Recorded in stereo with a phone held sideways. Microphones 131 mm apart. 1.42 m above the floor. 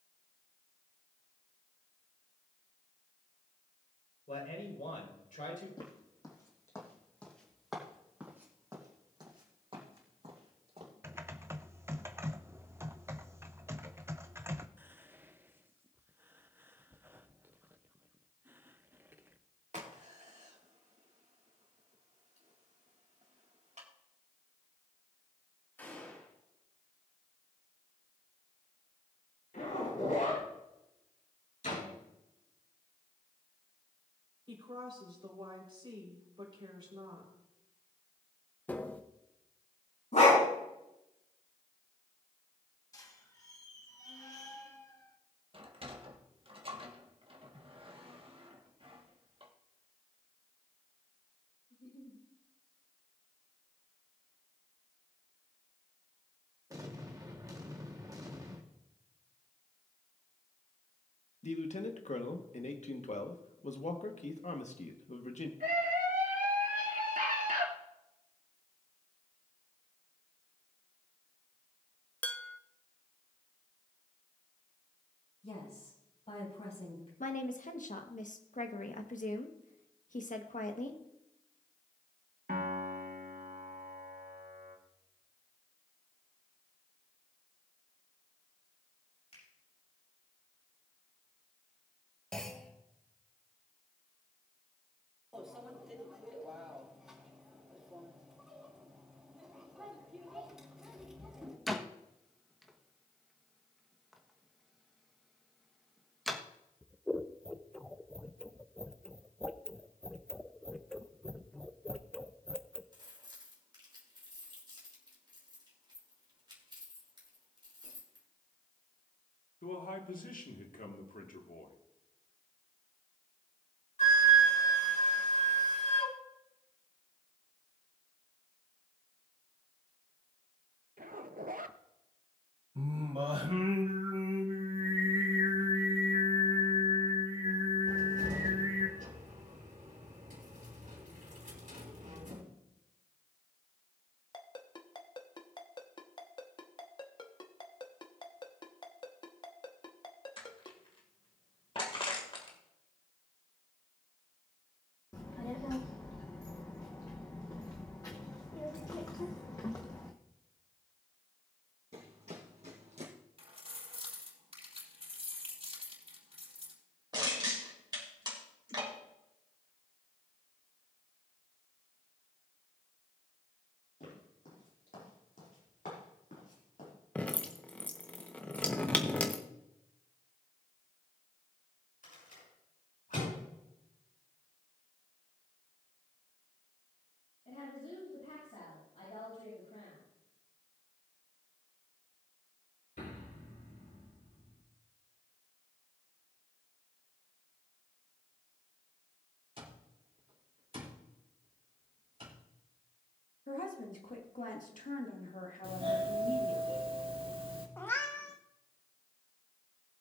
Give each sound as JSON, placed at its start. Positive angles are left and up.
{"t": 4.3, "sound": "a man speaking", "side_deg": 70, "distance_m": 4.5}
{"t": 5.8, "sound": "footsteps", "side_deg": 35, "distance_m": 3.5}
{"t": 11.0, "sound": "typing on a keyboard", "side_deg": -20, "distance_m": 0.5}
{"t": 14.8, "sound": "whispering", "side_deg": -15, "distance_m": 0.6}
{"t": 19.7, "sound": "a crack", "side_deg": -55, "distance_m": 1.8}
{"t": 25.8, "sound": "a gunshot", "side_deg": 15, "distance_m": 2.5}
{"t": 29.5, "sound": "a zipper", "side_deg": 75, "distance_m": 6.0}
{"t": 31.6, "sound": "a door slam", "side_deg": 70, "distance_m": 6.5}
{"t": 34.5, "sound": "a woman speaking", "side_deg": -35, "distance_m": 4.0}
{"t": 38.7, "sound": "tapping", "side_deg": 10, "distance_m": 0.7}
{"t": 40.1, "sound": "a dog barking", "side_deg": 60, "distance_m": 6.5}
{"t": 42.9, "sound": "a squeak", "side_deg": 25, "distance_m": 1.3}
{"t": 45.5, "sound": "a sliding door", "side_deg": -40, "distance_m": 1.4}
{"t": 51.7, "sound": "a giggle", "side_deg": 65, "distance_m": 3.5}
{"t": 56.7, "sound": "an explosion", "side_deg": -25, "distance_m": 1.4}
{"t": 61.4, "sound": "a man speaking", "side_deg": 55, "distance_m": 1.3}
{"t": 65.6, "sound": "a scream", "side_deg": -80, "distance_m": 2.5}
{"t": 72.2, "sound": "dishes clattering", "side_deg": 10, "distance_m": 0.6}
{"t": 75.4, "sound": "a woman speaking", "side_deg": 55, "distance_m": 5.0}
{"t": 77.2, "sound": "a woman speaking", "side_deg": 65, "distance_m": 1.2}
{"t": 82.5, "sound": "a piano", "side_deg": -85, "distance_m": 1.3}
{"t": 89.3, "sound": "a finger snap", "side_deg": 50, "distance_m": 6.5}
{"t": 92.3, "sound": "a clunk", "side_deg": 5, "distance_m": 1.7}
{"t": 95.3, "sound": "a microwave", "side_deg": -5, "distance_m": 2.5}
{"t": 101.7, "sound": "a door slam", "side_deg": 0, "distance_m": 1.1}
{"t": 106.8, "sound": "scissors", "side_deg": 5, "distance_m": 0.5}
{"t": 112.9, "sound": "keys jangling", "side_deg": -35, "distance_m": 3.0}
{"t": 119.6, "sound": "a man speaking", "side_deg": 80, "distance_m": 1.7}
{"t": 124.0, "sound": "a flute", "side_deg": 55, "distance_m": 2.0}
{"t": 131.0, "sound": "a zipper", "side_deg": -85, "distance_m": 0.6}
{"t": 132.8, "sound": "singing", "side_deg": -40, "distance_m": 1.6}
{"t": 137.9, "sound": "a cupboard door", "side_deg": -65, "distance_m": 3.0}
{"t": 144.3, "sound": "a ringtone", "side_deg": 35, "distance_m": 1.0}
{"t": 150.4, "sound": "crushing", "side_deg": 40, "distance_m": 2.0}
{"t": 155.1, "sound": "a child speaking", "side_deg": 25, "distance_m": 0.8}
{"t": 161.9, "sound": "running footsteps", "side_deg": -50, "distance_m": 3.0}
{"t": 163.4, "sound": "keys jangling", "side_deg": -45, "distance_m": 4.0}
{"t": 167.1, "sound": "crushing", "side_deg": -30, "distance_m": 3.5}
{"t": 174.0, "sound": "footsteps", "side_deg": 75, "distance_m": 5.5}
{"t": 177.2, "sound": "dripping", "side_deg": 10, "distance_m": 1.0}
{"t": 182.0, "sound": "a rattle", "side_deg": 75, "distance_m": 6.0}
{"t": 187.4, "sound": "a woman speaking", "side_deg": 60, "distance_m": 7.0}
{"t": 193.0, "sound": "an explosion", "side_deg": 80, "distance_m": 4.5}
{"t": 199.6, "sound": "an alarm clock", "side_deg": -40, "distance_m": 3.0}
{"t": 203.5, "sound": "a woman speaking", "side_deg": 70, "distance_m": 2.0}
{"t": 205.6, "sound": "a doorbell", "side_deg": -40, "distance_m": 1.4}
{"t": 207.8, "sound": "a cat meowing", "side_deg": 15, "distance_m": 1.0}